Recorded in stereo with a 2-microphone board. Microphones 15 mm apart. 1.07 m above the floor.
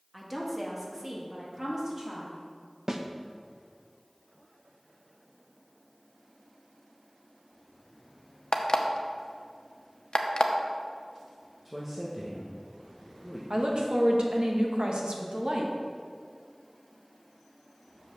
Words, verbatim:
I don't say I'll succeed, but I promise to try. So I sat down. I looked forward to any new crisis with delight.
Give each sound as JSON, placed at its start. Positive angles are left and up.
{"t": 0.1, "sound": "a woman speaking", "side_deg": -5, "distance_m": 1.5}
{"t": 2.9, "sound": "a snare drum", "side_deg": -40, "distance_m": 0.6}
{"t": 8.5, "sound": "an alarm clock", "side_deg": 70, "distance_m": 0.6}
{"t": 11.7, "sound": "a man speaking", "side_deg": -20, "distance_m": 1.1}
{"t": 13.5, "sound": "a woman speaking", "side_deg": -65, "distance_m": 1.3}